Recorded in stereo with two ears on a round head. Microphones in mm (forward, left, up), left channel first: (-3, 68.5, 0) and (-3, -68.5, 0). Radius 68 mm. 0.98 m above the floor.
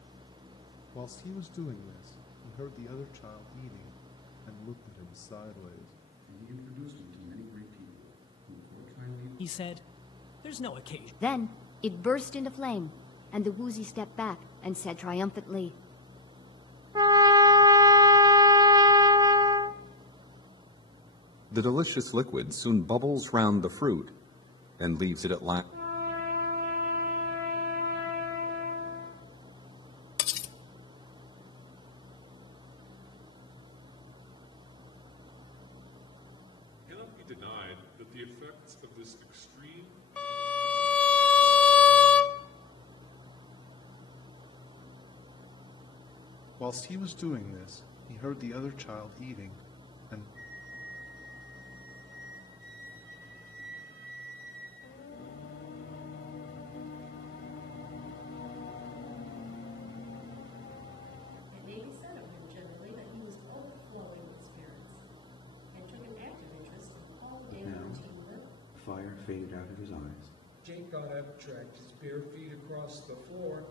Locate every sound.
0.9 s a man speaking: 20° left (ahead or behind), 1.0 m
6.3 s a man speaking: 75° right (ahead or behind), 9 m
9.4 s a man speaking: 35° left (ahead or behind), 0.8 m
11.2 s a woman speaking: 10° left (ahead or behind), 0.6 m
16.9 s a trumpet: 25° right (ahead or behind), 0.7 m
21.5 s a man speaking: 20° right (ahead or behind), 0.6 m
25.7 s a trumpet: 65° right (ahead or behind), 6 m
30.2 s cutlery clinking: 65° left (ahead or behind), 1.3 m
36.9 s a man speaking: 75° right (ahead or behind), 3 m
40.2 s a violin: 10° left (ahead or behind), 1.0 m
46.6 s a man speaking: 10° left (ahead or behind), 1.1 m
50.4 s a flute: 90° right, 8 m
54.8 s singing: 75° left (ahead or behind), 3.5 m
61.5 s a woman speaking: 55° right (ahead or behind), 6.5 m
67.5 s a man speaking: 70° left (ahead or behind), 2.5 m
70.7 s a woman speaking: 80° right, 5 m